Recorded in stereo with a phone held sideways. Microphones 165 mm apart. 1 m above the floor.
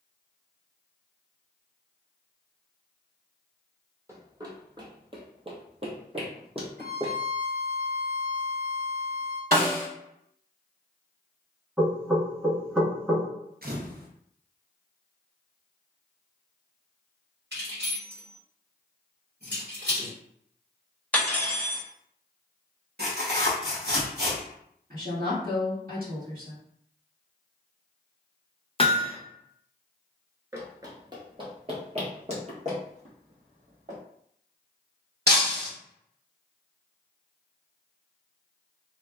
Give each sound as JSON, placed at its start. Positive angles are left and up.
{"t": 4.1, "sound": "running footsteps", "side_deg": -20, "distance_m": 1.2}
{"t": 6.8, "sound": "a violin", "side_deg": -65, "distance_m": 0.5}
{"t": 9.5, "sound": "a snare drum", "side_deg": -65, "distance_m": 1.8}
{"t": 11.8, "sound": "knocking", "side_deg": -10, "distance_m": 1.4}
{"t": 13.6, "sound": "a camera shutter", "side_deg": -60, "distance_m": 0.6}
{"t": 17.5, "sound": "keys jangling", "side_deg": -85, "distance_m": 1.5}
{"t": 21.1, "sound": "cutlery clinking", "side_deg": 10, "distance_m": 0.8}
{"t": 23.0, "sound": "tearing paper", "side_deg": -75, "distance_m": 1.2}
{"t": 24.9, "sound": "a woman speaking", "side_deg": -60, "distance_m": 1.7}
{"t": 28.8, "sound": "hammering", "side_deg": 30, "distance_m": 0.6}
{"t": 30.5, "sound": "running footsteps", "side_deg": -15, "distance_m": 1.0}
{"t": 35.3, "sound": "breaking glass", "side_deg": -70, "distance_m": 1.4}